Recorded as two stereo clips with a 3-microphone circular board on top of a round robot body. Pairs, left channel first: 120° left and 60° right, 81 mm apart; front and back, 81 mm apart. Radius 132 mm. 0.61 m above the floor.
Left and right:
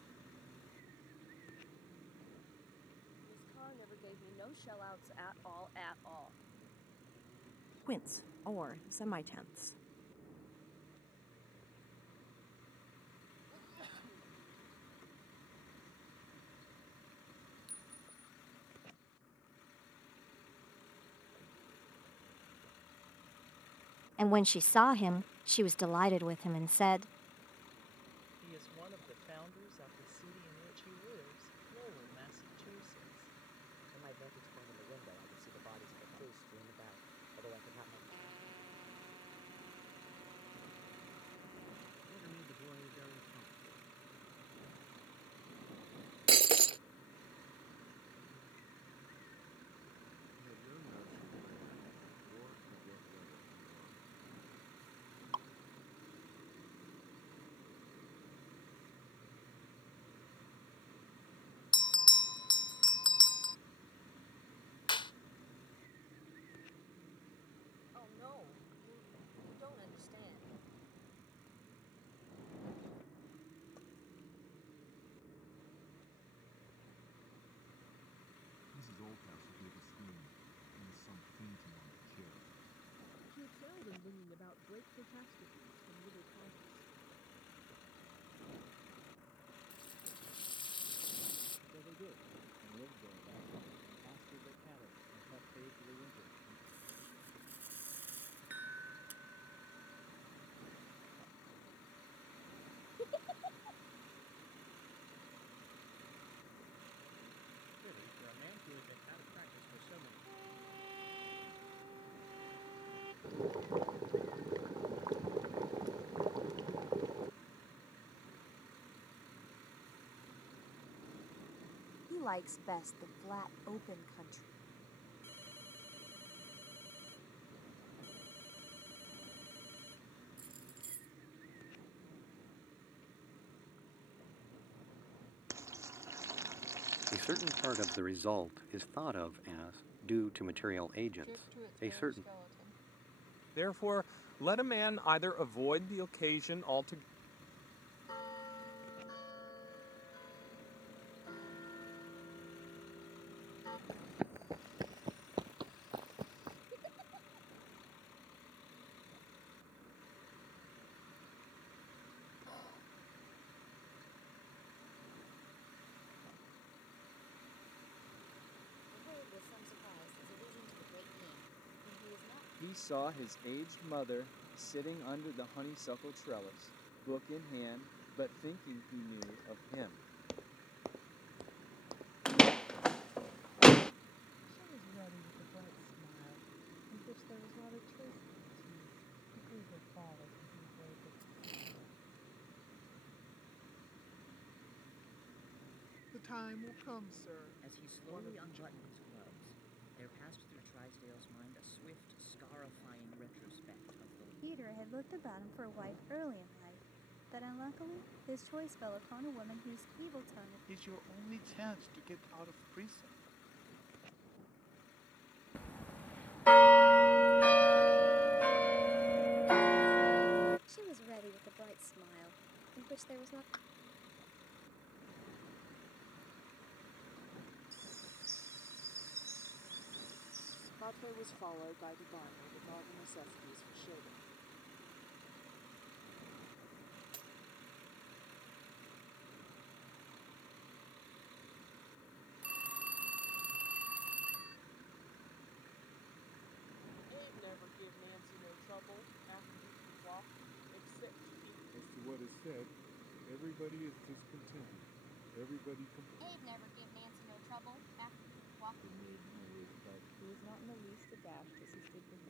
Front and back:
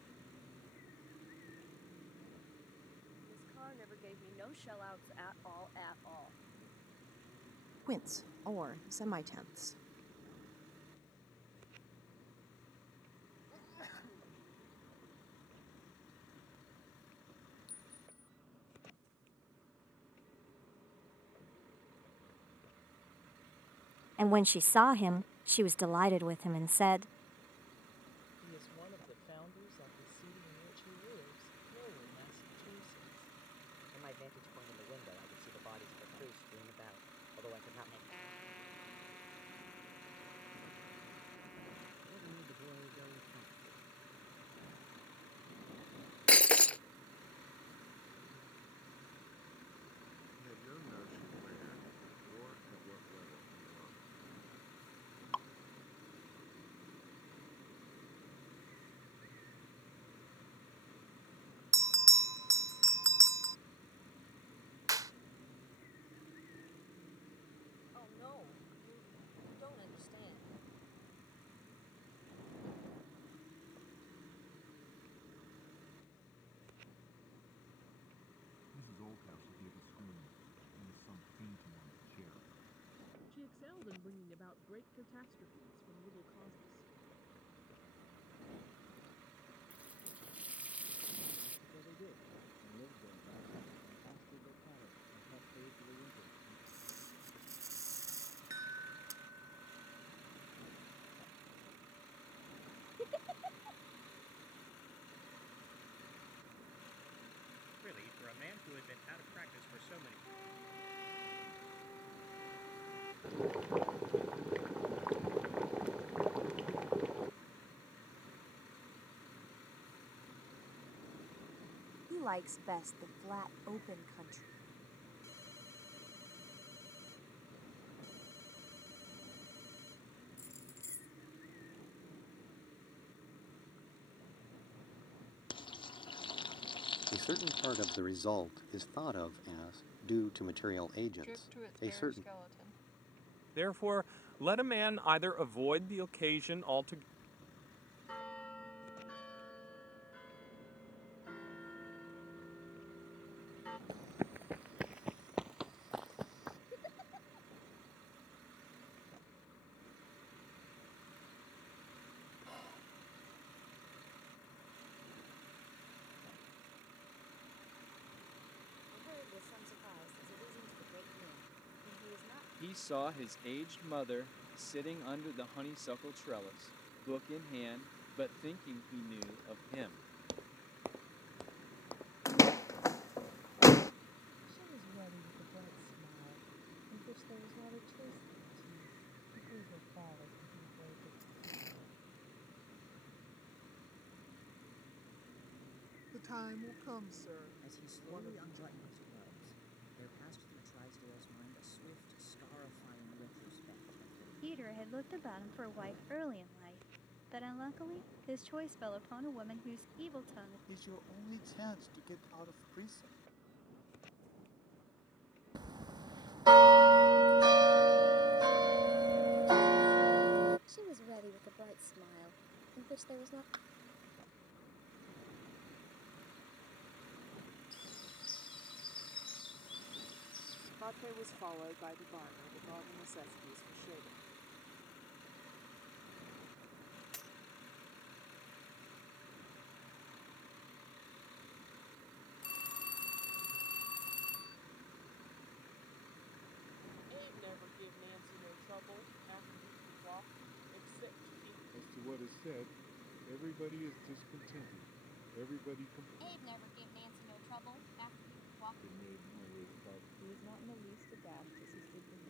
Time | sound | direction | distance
3.2 | a woman speaking | 125° left | ?
7.9 | a woman speaking | 170° left | ?
13.5 | a sneeze | 50° right | ?
17.7 | a clink | 30° left | ?
24.2 | a woman speaking | 170° left | ?
28.4 | a woman speaking | 20° left | ?
33.9 | a man speaking | 105° right | ?
38.1 | a trumpet | 80° right | ?
42.0 | a man speaking | 155° right | ?
46.3 | breaking glass | 75° right | ?
50.4 | a man speaking | 80° right | ?
55.3 | dripping | 75° right | ?
61.7 | a bell | 135° left | ?
64.9 | a clap | 135° left | ?
67.9 | a woman speaking | 25° right | ?
78.7 | a man speaking | 65° left | ?
83.3 | a woman speaking | 85° left | ?
89.7 | a running tap | 105° left | ?
91.7 | a man speaking | 30° left | ?
96.7 | tape being pulled | 130° right | ?
98.5 | a chime | 130° right | ?
103.0 | a giggle | 95° left | ?
107.8 | a man speaking | 90° right | ?
110.2 | a trumpet | 55° right | ?
113.2 | boiling | 105° right | ?
122.1 | a woman speaking | 145° left | ?
125.2 | a ringtone | 60° left | ?
130.4 | keys jangling | 55° right | ?
135.5 | frying | 5° right | ?
137.1 | a man speaking | 5° left | ?
141.2 | a woman speaking | 80° right | ?
143.6 | a man speaking | 140° left | ?
147.1 | a bell | 80° left | ?
153.9 | running footsteps | 160° left | ?
156.7 | a giggle | 45° right | ?
162.4 | whispering | 85° left | ?
168.9 | a woman speaking | 120° left | ?
172.6 | a man speaking | 90° left | ?
179.2 | footsteps | 165° left | ?
182.2 | a door slam | 40° left | ?
184.5 | a woman speaking | 160° right | ?
191.2 | a dropped coin | 50° right | ?
196.1 | a woman speaking | 170° right | ?
197.6 | a man speaking | 45° left | ?
204.4 | a woman speaking | 105° right | ?
210.7 | a man speaking | 15° left | ?
215.6 | a bell | 170° right | ?
220.7 | a woman speaking | 155° right | ?
223.5 | a clap | 155° left | ?
227.7 | a bird | straight ahead | ?
230.8 | a woman speaking | 125° left | ?
237.1 | a dropped coin | 85° right | ?
242.4 | a phone ringing | 15° left | ?
247.1 | a woman speaking | 155° left | ?
251.7 | a man speaking | 115° right | ?
256.2 | a woman speaking | 20° right | ?
258.8 | a man speaking | 60° right | ?
260.2 | a woman speaking | 60° left | ?